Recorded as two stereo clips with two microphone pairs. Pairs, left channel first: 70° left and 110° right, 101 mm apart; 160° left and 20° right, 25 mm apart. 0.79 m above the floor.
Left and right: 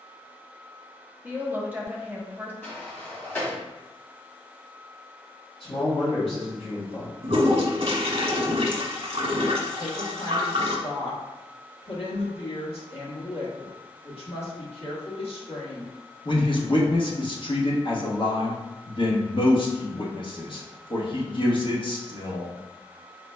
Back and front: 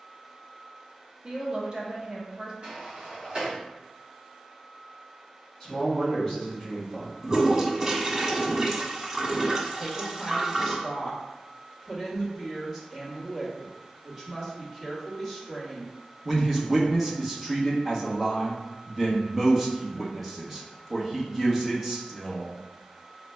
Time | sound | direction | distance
1.2 | a woman speaking | 45° right | 1.0 m
2.6 | a sliding door | 10° left | 1.4 m
5.6 | a man speaking | 70° left | 1.8 m
7.2 | a toilet flushing | 90° right | 1.0 m
9.8 | a woman speaking | 60° left | 1.4 m
16.2 | a man speaking | 65° left | 1.0 m